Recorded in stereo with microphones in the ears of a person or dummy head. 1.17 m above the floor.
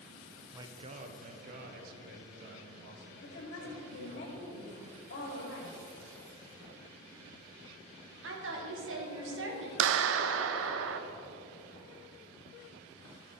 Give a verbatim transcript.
My God, my God, it's been done. It must have been many, all right. I thought you said in your sermon.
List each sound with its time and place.
0.5 s a man speaking: 15° right (ahead or behind), 0.5 m; by 4.2 s 60° right (ahead or behind), 3 m
3.2 s a woman speaking: 55° left (ahead or behind), 2.5 m
8.2 s a woman speaking: 65° right (ahead or behind), 1.6 m
9.8 s a clap: 80° right, 0.6 m